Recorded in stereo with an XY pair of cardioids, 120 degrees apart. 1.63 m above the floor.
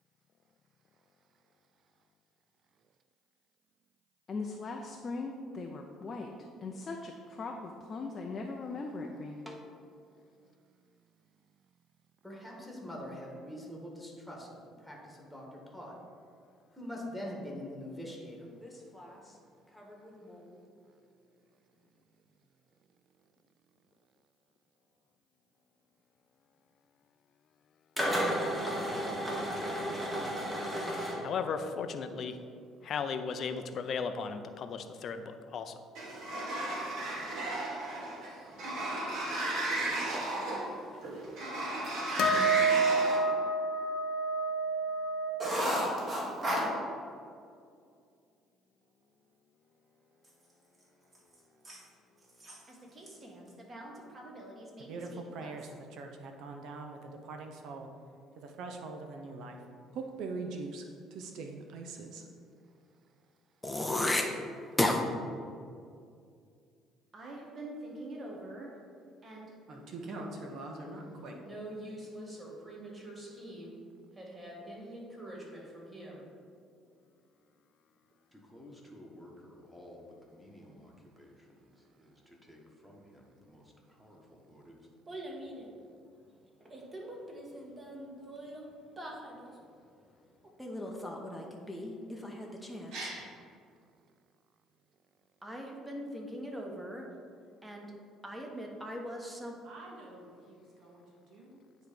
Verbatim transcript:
And this last spring, they were white, and such a crop of plums I never remember at Greenwood. Perhaps his mother had a reasonable distrust of the practice of Doctor Todd, who must then have been in the novitiate. This flask, covered with mold, However, fortunately, Halley was able to prevail upon him to publish the third book also. As the case stands, the balance of probabilities may be... The beautiful prayers of the church had gone down with the departing soul to the threshold of the new life. Pokeberry juice to stain ices. I have been thinking it over, and... On two counts, her laws are not quite... No useless or premature scheme had had any encouragement from him. To close to a worker all but the menial occupations is to take from him the most powerful motives. Hola, miren. Estamos presentando a los pájaros. They little thought what I could be if I had the chance. I have been thinking it over, and I admit I was some... I know what he was going to do.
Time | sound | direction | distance
4.3 | a woman speaking | 35° left | 0.6 m
9.5 | a snare drum | straight ahead | 0.7 m
12.2 | a man speaking | straight ahead | 1.5 m
18.6 | a woman speaking | 5° left | 1.4 m
28.0 | a drill | 15° right | 1.6 m
31.2 | a man speaking | 50° left | 0.5 m
36.0 | a sliding door | 60° right | 1.7 m
42.2 | a guitar | 70° left | 0.8 m
45.4 | writing | 30° right | 1.6 m
50.2 | tearing paper | 25° right | 2 m
52.7 | a woman speaking | 30° right | 1.5 m
54.8 | a man speaking | 70° right | 0.9 m
59.9 | a woman speaking | 70° right | 0.5 m
63.6 | throat clearing | 10° left | 0.6 m
67.1 | a woman speaking | 35° right | 1.1 m
69.7 | a man speaking | 60° right | 1.3 m
71.4 | a woman speaking | 15° right | 2.5 m
78.3 | a man speaking | straight ahead | 1.3 m
85.1 | a child speaking | 25° right | 1.3 m
90.6 | a woman speaking | 5° left | 0.8 m
92.9 | a gasp | 65° right | 2 m
95.4 | a woman speaking | 10° right | 1.1 m
99.6 | a woman speaking | 65° right | 1.5 m